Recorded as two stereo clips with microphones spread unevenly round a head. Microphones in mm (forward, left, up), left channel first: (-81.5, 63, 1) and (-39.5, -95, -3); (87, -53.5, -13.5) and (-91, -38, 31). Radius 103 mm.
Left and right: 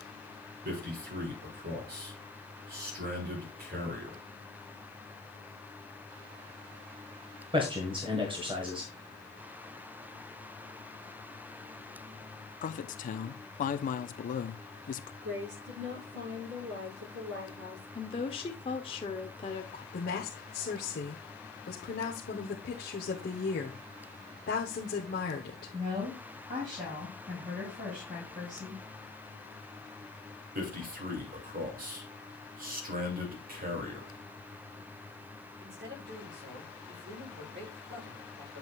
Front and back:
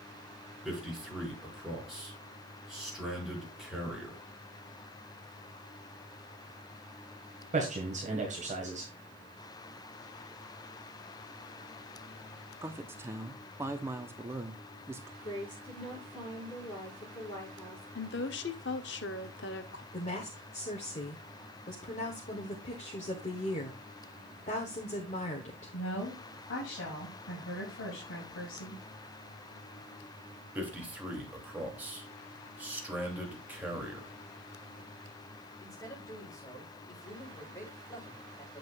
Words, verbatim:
fifty-three across. Stranded carrier. Questions and exercises. Prophetstown, five miles below, was... Grace did not find the light at the lighthouse, and though she felt sure that a... The Masked Circe was pronounced one of the pictures of the year. Thousands admired it. No, I shall, and where first, cried Percy. fifty-three across. Stranded carrier. Instead of doing so, he flew into a big flutter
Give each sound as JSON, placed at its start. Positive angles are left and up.
{"t": 0.7, "sound": "a man speaking", "azimuth_deg": -100, "distance_m": 5.5}
{"t": 7.5, "sound": "a man speaking", "azimuth_deg": -135, "distance_m": 1.9}
{"t": 12.6, "sound": "a man speaking", "azimuth_deg": 115, "distance_m": 0.8}
{"t": 15.2, "sound": "a woman speaking", "azimuth_deg": -70, "distance_m": 6.5}
{"t": 17.9, "sound": "a woman speaking", "azimuth_deg": 40, "distance_m": 0.9}
{"t": 19.9, "sound": "a woman speaking", "azimuth_deg": 55, "distance_m": 1.1}
{"t": 25.7, "sound": "a woman speaking", "azimuth_deg": -20, "distance_m": 3.0}
{"t": 30.6, "sound": "a man speaking", "azimuth_deg": -105, "distance_m": 2.5}
{"t": 35.6, "sound": "a man speaking", "azimuth_deg": -80, "distance_m": 7.0}